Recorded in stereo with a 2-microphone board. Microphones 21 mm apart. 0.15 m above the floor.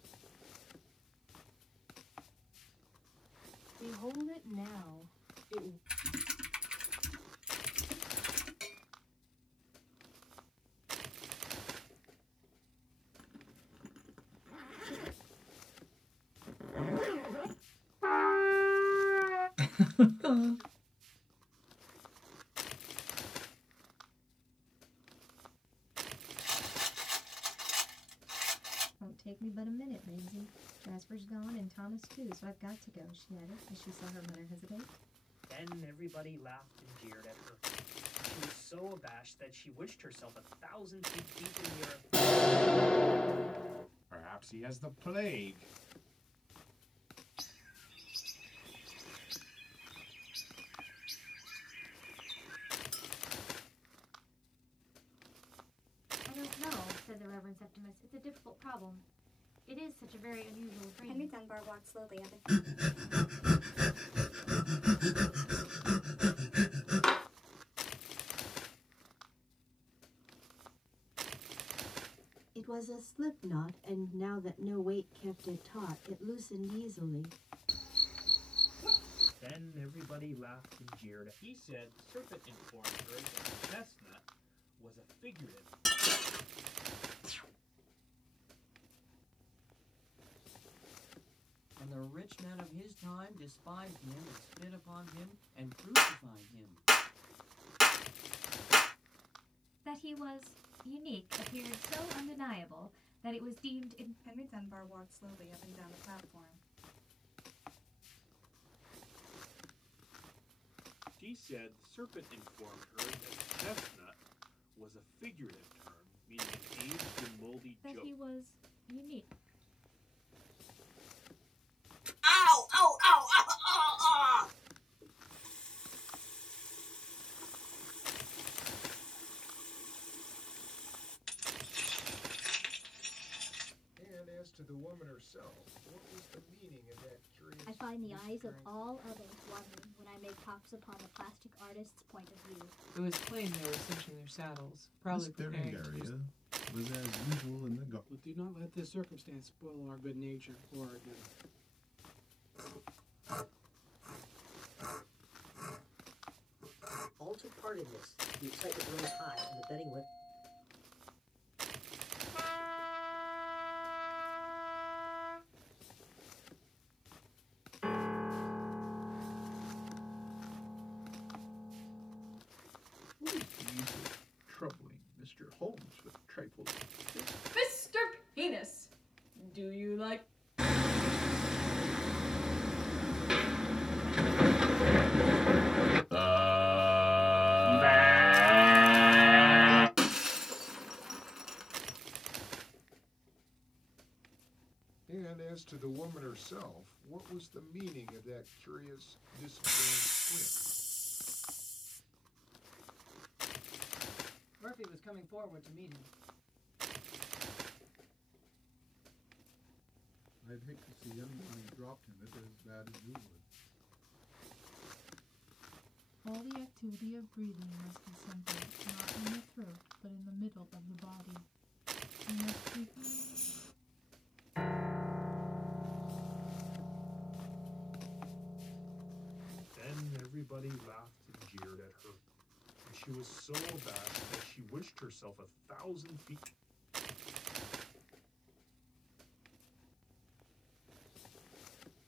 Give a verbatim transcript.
Behold it now. It Won't take me but a minute, Lindsay. Jasper's gone and Thomas too, so I've got to go, she added as she saw her mother hesitate. Then everybody laughed and jeered at her. She was so abashed that she wished herself a thousand feet deep in the earth. Perhaps he has the plague. I don't know, said the Reverend Septimus. It's a difficult problem. It is such a very unusual dream. Henry Dunbar walked slowly up and... It was a slip knot, and now that no weight kept it taut, it loosened easily. Then everybody laughed and jeered. He said Serpent informed her that the chestnut was a figurative. And the rich men of his time despised him and spit upon him and crucified him. That he was unique appeared so undeniable that it was deemed... In Henry Dunbar walked slowly up and down the platform. She said the Serpent informed her that chestnut was a figurative term, meaning an aged and moldy that joke. That he was unique. Ow! Ow! Ow! Ow! Ow! Ow! And as to the woman herself, what was the meaning of that curious... I find the eyes of all others wandering when I make talks upon the plastic artist's point of view. It was plain they were cinching their saddles, probably this preparing area to... was as usual in the garden. But do not let this circumstance spoil our good nature or our dinner. All took part in this. The excitement rose high, and the betting went. What is the use of troubling Mister Holmes with trifles? Mister Penis, do you like? And as to the woman herself, what was the meaning of that curious, disappearing swing? Murphy was coming forward to meet him. I'd hate to see anyone who dropped him it as bad as you would. All the activity of breathing must be centered not in the throat, but in the middle of the body. You must breathe. Then everybody laughed and jeered at her, and she was so abashed that she wished herself a thousand feet.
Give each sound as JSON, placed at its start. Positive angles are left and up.
{"t": 3.8, "sound": "a woman speaking", "side_deg": -15, "distance_m": 1.7}
{"t": 5.9, "sound": "typing on a keyboard", "side_deg": -45, "distance_m": 1.0}
{"t": 8.6, "sound": "a bell", "side_deg": -20, "distance_m": 1.0}
{"t": 13.2, "sound": "a zipper", "side_deg": -30, "distance_m": 0.6}
{"t": 18.0, "sound": "a trumpet", "side_deg": 85, "distance_m": 1.0}
{"t": 19.6, "sound": "a giggle", "side_deg": -45, "distance_m": 0.5}
{"t": 26.4, "sound": "a rattle", "side_deg": -25, "distance_m": 1.8}
{"t": 29.0, "sound": "a woman speaking", "side_deg": 30, "distance_m": 2.0}
{"t": 35.5, "sound": "a man speaking", "side_deg": 30, "distance_m": 1.8}
{"t": 42.1, "sound": "an explosion", "side_deg": 55, "distance_m": 1.5}
{"t": 44.1, "sound": "a man speaking", "side_deg": 15, "distance_m": 1.2}
{"t": 47.4, "sound": "a bird", "side_deg": -15, "distance_m": 0.9}
{"t": 52.9, "sound": "a clink", "side_deg": 35, "distance_m": 1.4}
{"t": 56.3, "sound": "a woman speaking", "side_deg": 30, "distance_m": 1.5}
{"t": 61.1, "sound": "a woman speaking", "side_deg": -25, "distance_m": 1.5}
{"t": 62.5, "sound": "breathing", "side_deg": -40, "distance_m": 1.4}
{"t": 67.0, "sound": "a clap", "side_deg": 20, "distance_m": 0.9}
{"t": 72.5, "sound": "a woman speaking", "side_deg": 40, "distance_m": 1.8}
{"t": 77.7, "sound": "a dog barking", "side_deg": 70, "distance_m": 1.0}
{"t": 79.4, "sound": "a man speaking", "side_deg": 25, "distance_m": 1.9}
{"t": 81.4, "sound": "a man speaking", "side_deg": 40, "distance_m": 1.7}
{"t": 85.8, "sound": "dishes clattering", "side_deg": 10, "distance_m": 1.0}
{"t": 87.2, "sound": "a gunshot", "side_deg": -35, "distance_m": 0.7}
{"t": 91.8, "sound": "a man speaking", "side_deg": 0, "distance_m": 1.0}
{"t": 96.0, "sound": "a clap", "side_deg": -15, "distance_m": 1.1}
{"t": 99.8, "sound": "a woman speaking", "side_deg": -40, "distance_m": 1.8}
{"t": 104.2, "sound": "a woman speaking", "side_deg": 15, "distance_m": 1.9}
{"t": 111.2, "sound": "a man speaking", "side_deg": -15, "distance_m": 1.2}
{"t": 117.8, "sound": "a woman speaking", "side_deg": 20, "distance_m": 1.5}
{"t": 119.3, "sound": "a splash", "side_deg": -55, "distance_m": 0.5}
{"t": 122.2, "sound": "a shout", "side_deg": -25, "distance_m": 1.3}
{"t": 125.0, "sound": "a running tap", "side_deg": 55, "distance_m": 1.3}
{"t": 131.3, "sound": "keys jangling", "side_deg": 20, "distance_m": 1.6}
{"t": 134.0, "sound": "a man speaking", "side_deg": 25, "distance_m": 1.6}
{"t": 137.7, "sound": "a woman speaking", "side_deg": -15, "distance_m": 1.0}
{"t": 142.9, "sound": "a woman speaking", "side_deg": 20, "distance_m": 1.0}
{"t": 145.1, "sound": "a man speaking", "side_deg": -35, "distance_m": 1.3}
{"t": 148.1, "sound": "a man speaking", "side_deg": 25, "distance_m": 1.1}
{"t": 152.6, "sound": "sawing", "side_deg": 10, "distance_m": 0.6}
{"t": 157.2, "sound": "a man speaking", "side_deg": -35, "distance_m": 1.3}
{"t": 159.0, "sound": "a doorbell", "side_deg": 15, "distance_m": 1.6}
{"t": 162.3, "sound": "a trumpet", "side_deg": 0, "distance_m": 0.8}
{"t": 167.8, "sound": "a piano", "side_deg": -45, "distance_m": 1.1}
{"t": 173.2, "sound": "a man speaking", "side_deg": 5, "distance_m": 1.5}
{"t": 177.6, "sound": "a shout", "side_deg": -30, "distance_m": 1.3}
{"t": 180.6, "sound": "hammering", "side_deg": -35, "distance_m": 0.6}
{"t": 186.1, "sound": "a scream", "side_deg": -30, "distance_m": 1.4}
{"t": 190.0, "sound": "breaking glass", "side_deg": -25, "distance_m": 0.6}
{"t": 195.1, "sound": "a man speaking", "side_deg": 10, "distance_m": 1.0}
{"t": 199.6, "sound": "a hiss", "side_deg": -10, "distance_m": 0.8}
{"t": 204.6, "sound": "a man speaking", "side_deg": 40, "distance_m": 2.0}
{"t": 210.4, "sound": "a man speaking", "side_deg": -20, "distance_m": 1.6}
{"t": 216.2, "sound": "a woman speaking", "side_deg": -20, "distance_m": 1.9}
{"t": 223.0, "sound": "keys jangling", "side_deg": 35, "distance_m": 0.8}
{"t": 224.6, "sound": "a piano", "side_deg": -25, "distance_m": 1.2}
{"t": 229.8, "sound": "a man speaking", "side_deg": 0, "distance_m": 1.5}
{"t": 236.4, "sound": "a finger snap", "side_deg": 35, "distance_m": 1.3}